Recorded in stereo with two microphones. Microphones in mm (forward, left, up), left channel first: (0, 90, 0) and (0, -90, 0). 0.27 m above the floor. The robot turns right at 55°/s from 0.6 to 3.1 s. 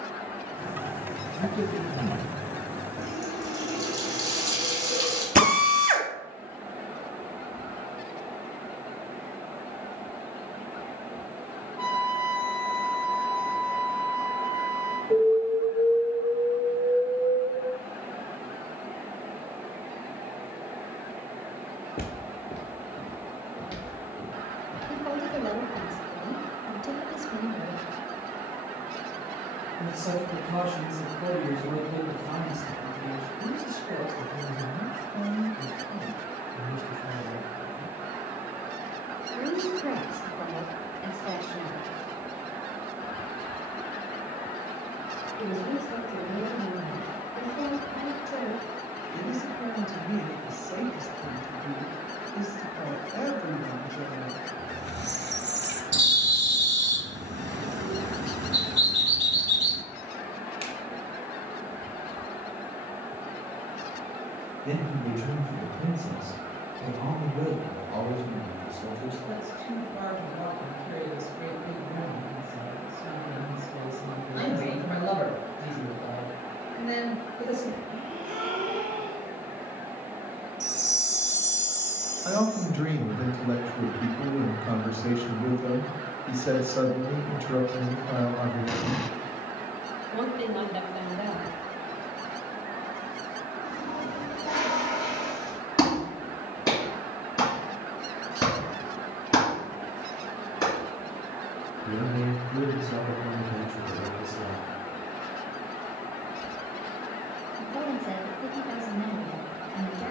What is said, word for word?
Anche se non mai. Let's set up precautions and failures are likely to find these computers. Please describe the things in each phone and phone in which to find out. Please press above and slash number. It is instructed to mail number. The phone and phone. It is apparent to me that the safest thing to do is to call everyone Joe. Then he returned to the princess, and on the road will always remember soldiers. That's too far to walk and carry this great big room, he said, stomping his face in the I'm waiting for my lover, Daisy replied. And then, with a snap, I often dream of intellectual people and conversation with them, he said suddenly, interrupting Mikhail Averyanov. One thing I have found out. He made good himself upon adventure to work this land. The Poland said that fifty thousand men were there, and the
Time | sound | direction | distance
1.4 | a man speaking | 120° left | 1.8 m
3.0 | a running tap | 15° right (ahead or behind) | 2.5 m
5.3 | a drill | 50° right (ahead or behind) | 1.1 m
11.8 | a trumpet | 20° left (ahead or behind) | 3 m
15.1 | an alarm | 40° right (ahead or behind) | 2.5 m
22.0 | footsteps | 55° left (ahead or behind) | 1.2 m
24.9 | a woman speaking | 20° right (ahead or behind) | 1.2 m
29.8 | a man speaking | 40° right (ahead or behind) | 1.7 m
33.4 | a man speaking | 50° right (ahead or behind) | 2.5 m
39.4 | a woman speaking | 10° right (ahead or behind) | 0.9 m
45.4 | a woman speaking | 45° left (ahead or behind) | 3 m
48.3 | a woman speaking | 20° left (ahead or behind) | 1.3 m
54.6 | a squeak | 75° right (ahead or behind) | 0.6 m
55.9 | a bird | 80° right | 0.8 m
60.6 | a finger snap | 35° right (ahead or behind) | 2.5 m
64.7 | a man speaking | 45° right (ahead or behind) | 2.5 m
67.6 | a man speaking | 35° right (ahead or behind) | 2.5 m
69.3 | a woman speaking | 10° right (ahead or behind) | 3.5 m
74.3 | a man speaking | 15° left (ahead or behind) | 4.5 m
77.9 | a gasp | 50° right (ahead or behind) | 2.0 m
80.6 | a chime | 70° right (ahead or behind) | 1.0 m
82.2 | a man speaking | 15° right (ahead or behind) | 1.4 m
88.7 | an explosion | 5° left (ahead or behind) | 0.8 m
90.1 | a woman speaking | 35° right (ahead or behind) | 1.3 m
93.6 | a toilet flushing | 20° left (ahead or behind) | 3.5 m
95.8 | a clap | 20° left (ahead or behind) | 3 m
101.8 | a man speaking | 60° right (ahead or behind) | 4 m
107.6 | a woman speaking | centre (ahead or behind) | 1.0 m